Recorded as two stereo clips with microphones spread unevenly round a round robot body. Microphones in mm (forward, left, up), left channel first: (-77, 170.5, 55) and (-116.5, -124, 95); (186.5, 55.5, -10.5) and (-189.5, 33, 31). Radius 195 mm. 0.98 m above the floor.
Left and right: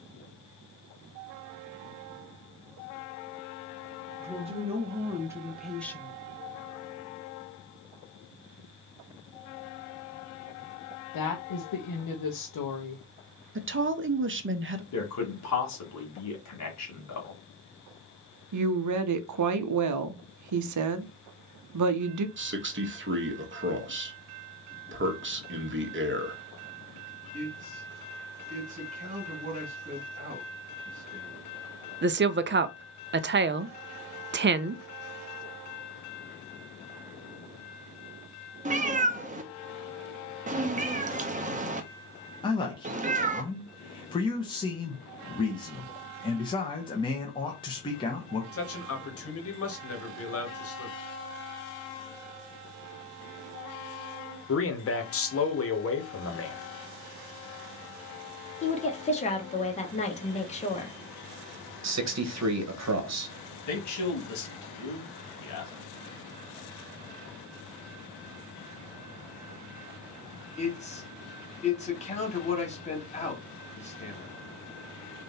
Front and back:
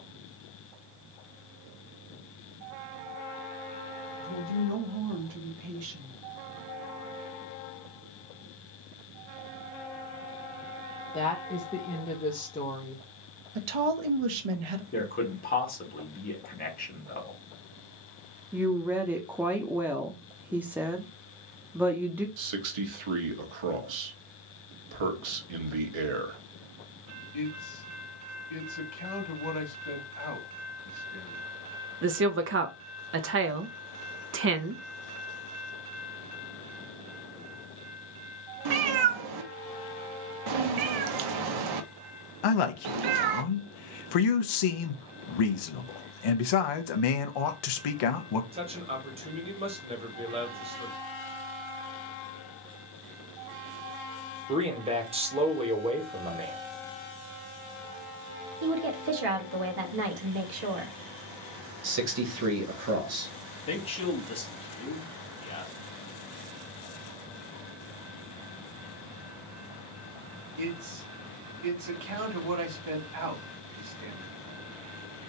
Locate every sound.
4.2 s a woman speaking: 170° right, 1.6 m; by 6.2 s 115° left, 0.7 m
11.1 s a woman speaking: 80° left, 0.9 m
13.6 s a woman speaking: 155° right, 0.8 m
14.9 s a man speaking: 65° left, 1.9 m
18.5 s a woman speaking: 85° right, 0.6 m
22.4 s a man speaking: 150° right, 1.2 m
27.3 s a man speaking: 30° right, 1.4 m
32.0 s a woman speaking: 135° right, 0.5 m
38.6 s a cat meowing: 155° right, 0.6 m
42.4 s a man speaking: 10° left, 0.7 m
48.5 s a man speaking: 105° left, 1.5 m
54.5 s a man speaking: 105° left, 1.4 m
58.6 s a woman speaking: 150° left, 1.3 m
61.8 s a man speaking: 125° right, 1.3 m
63.7 s a man speaking: 75° left, 1.6 m
70.6 s a man speaking: 145° left, 2.0 m